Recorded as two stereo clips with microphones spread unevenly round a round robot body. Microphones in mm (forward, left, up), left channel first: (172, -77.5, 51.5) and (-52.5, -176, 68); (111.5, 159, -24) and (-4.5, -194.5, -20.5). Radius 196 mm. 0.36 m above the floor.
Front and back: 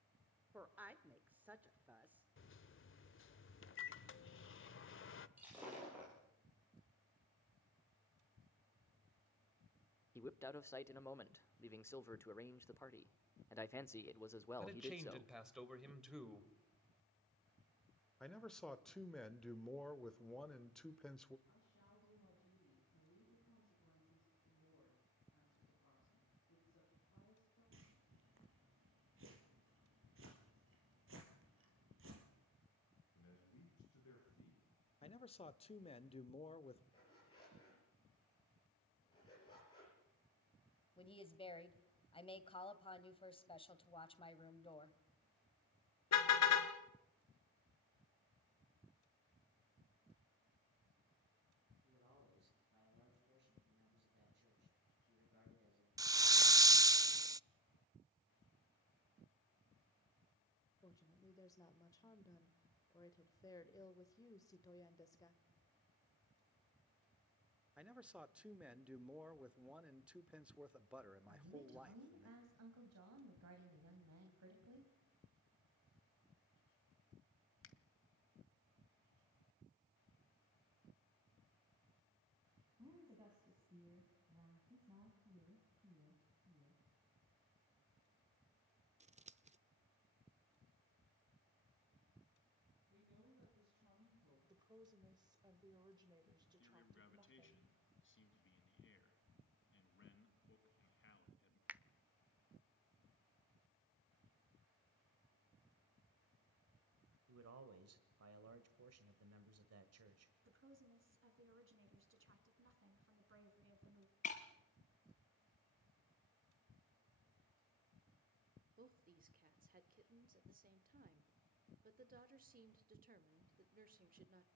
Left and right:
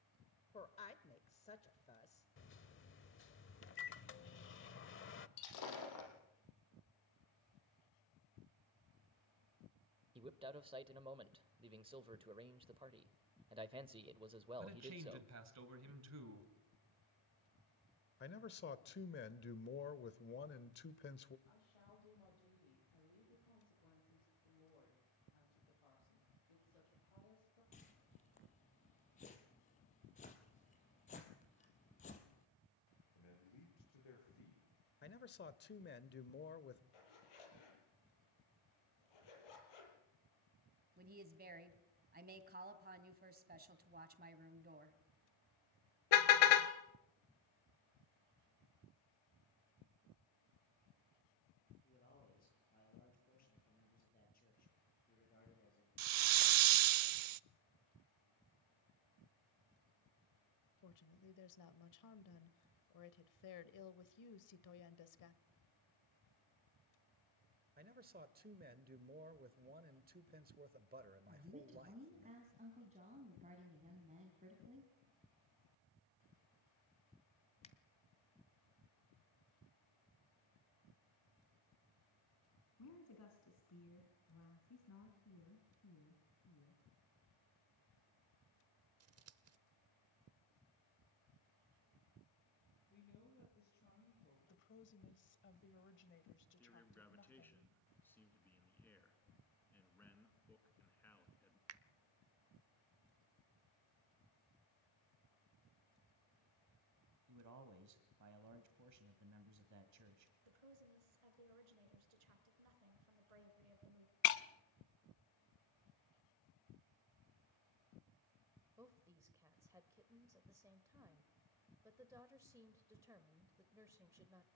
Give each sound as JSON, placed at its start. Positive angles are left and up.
{"t": 0.5, "sound": "a woman speaking", "azimuth_deg": 120, "distance_m": 0.9}
{"t": 2.4, "sound": "a microwave", "azimuth_deg": 20, "distance_m": 0.9}
{"t": 5.4, "sound": "breaking glass", "azimuth_deg": 120, "distance_m": 5.5}
{"t": 10.2, "sound": "a man speaking", "azimuth_deg": -40, "distance_m": 0.9}
{"t": 14.6, "sound": "a man speaking", "azimuth_deg": -65, "distance_m": 2.5}
{"t": 18.2, "sound": "a man speaking", "azimuth_deg": 100, "distance_m": 0.9}
{"t": 21.5, "sound": "a woman speaking", "azimuth_deg": 80, "distance_m": 9.5}
{"t": 27.7, "sound": "a whoosh", "azimuth_deg": 145, "distance_m": 2.0}
{"t": 33.1, "sound": "a man speaking", "azimuth_deg": 55, "distance_m": 8.0}
{"t": 35.0, "sound": "a man speaking", "azimuth_deg": 45, "distance_m": 0.8}
{"t": 36.9, "sound": "a zipper", "azimuth_deg": 100, "distance_m": 7.5}
{"t": 41.0, "sound": "a woman speaking", "azimuth_deg": -45, "distance_m": 2.0}
{"t": 46.1, "sound": "a car horn", "azimuth_deg": 60, "distance_m": 2.5}
{"t": 51.8, "sound": "a man speaking", "azimuth_deg": 140, "distance_m": 9.5}
{"t": 56.0, "sound": "a hiss", "azimuth_deg": -75, "distance_m": 0.5}
{"t": 60.8, "sound": "a woman speaking", "azimuth_deg": 95, "distance_m": 1.1}
{"t": 67.8, "sound": "a man speaking", "azimuth_deg": -65, "distance_m": 1.2}
{"t": 71.3, "sound": "a woman speaking", "azimuth_deg": 180, "distance_m": 2.5}
{"t": 77.6, "sound": "a finger snap", "azimuth_deg": 0, "distance_m": 1.9}
{"t": 82.8, "sound": "a woman speaking", "azimuth_deg": 125, "distance_m": 3.0}
{"t": 89.0, "sound": "scissors", "azimuth_deg": -105, "distance_m": 0.8}
{"t": 92.9, "sound": "a woman speaking", "azimuth_deg": 140, "distance_m": 8.5}
{"t": 94.5, "sound": "a woman speaking", "azimuth_deg": 130, "distance_m": 1.3}
{"t": 96.6, "sound": "a man speaking", "azimuth_deg": -15, "distance_m": 4.0}
{"t": 101.7, "sound": "a finger snap", "azimuth_deg": -70, "distance_m": 0.8}
{"t": 107.3, "sound": "a man speaking", "azimuth_deg": -155, "distance_m": 1.6}
{"t": 110.5, "sound": "a woman speaking", "azimuth_deg": -120, "distance_m": 5.0}
{"t": 114.2, "sound": "breaking glass", "azimuth_deg": 90, "distance_m": 1.3}
{"t": 118.8, "sound": "a woman speaking", "azimuth_deg": 175, "distance_m": 1.4}